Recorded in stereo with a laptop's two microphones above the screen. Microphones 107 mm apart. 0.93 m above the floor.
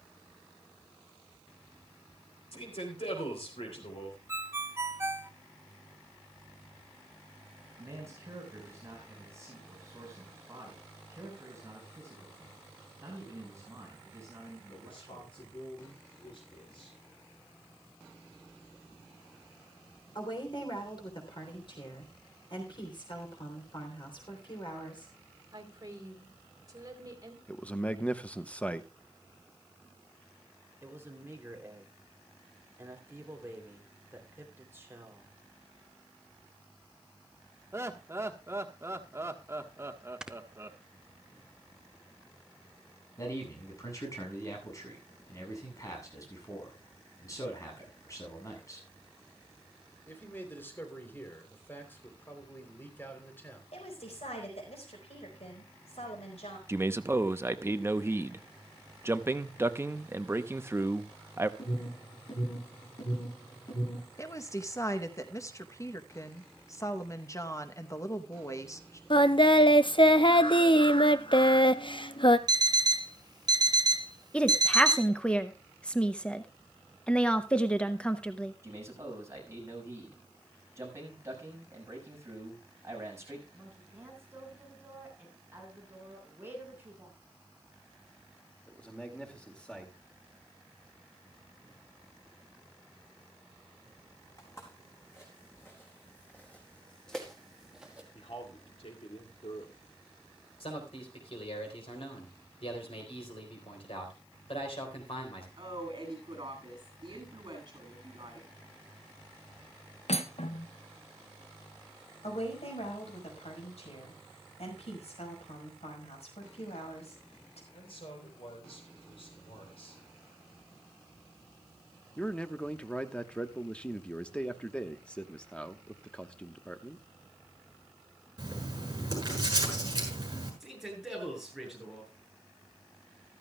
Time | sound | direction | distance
2.5 | a man speaking | 65° left (ahead or behind) | 3.5 m
4.3 | a ringtone | 25° right (ahead or behind) | 0.6 m
7.8 | a man speaking | 30° right (ahead or behind) | 4.5 m
14.7 | a man speaking | 50° left (ahead or behind) | 10 m
20.1 | a woman speaking | 45° left (ahead or behind) | 3.5 m
25.5 | a woman speaking | 35° right (ahead or behind) | 3.5 m
27.5 | a man speaking | 10° left (ahead or behind) | 0.6 m
30.8 | a man speaking | 25° right (ahead or behind) | 3 m
37.7 | laughter | 25° right (ahead or behind) | 1.2 m
40.2 | snoring | 5° right (ahead or behind) | 0.6 m
43.2 | a man speaking | 30° left (ahead or behind) | 8 m
50.1 | a man speaking | 20° left (ahead or behind) | 3.5 m
53.7 | a woman speaking | 75° left (ahead or behind) | 4.5 m
56.7 | a man speaking | 25° right (ahead or behind) | 0.8 m
61.6 | an alarm | 40° left (ahead or behind) | 9.5 m
64.2 | a woman speaking | 30° left (ahead or behind) | 0.9 m
69.1 | singing | 50° left (ahead or behind) | 0.5 m
72.5 | an alarm clock | 40° right (ahead or behind) | 0.7 m
74.3 | a woman speaking | 10° left (ahead or behind) | 0.7 m
78.6 | a man speaking | 25° right (ahead or behind) | 6 m
83.5 | a woman speaking | 20° right (ahead or behind) | 8.5 m
88.7 | a man speaking | 10° left (ahead or behind) | 2 m
94.4 | footsteps | 30° left (ahead or behind) | 3.5 m
98.1 | a man speaking | 70° left (ahead or behind) | 2.5 m
100.6 | a man speaking | 65° left (ahead or behind) | 4 m
105.6 | a woman speaking | 45° right (ahead or behind) | 8.5 m
110.1 | cutlery clinking | 85° left | 0.8 m
112.2 | a woman speaking | 80° left | 5.5 m
117.7 | a man speaking | 60° left (ahead or behind) | 4 m
122.2 | a man speaking | 10° left (ahead or behind) | 1.0 m
128.4 | writing | 40° right (ahead or behind) | 7.5 m
130.6 | a man speaking | 5° right (ahead or behind) | 8.5 m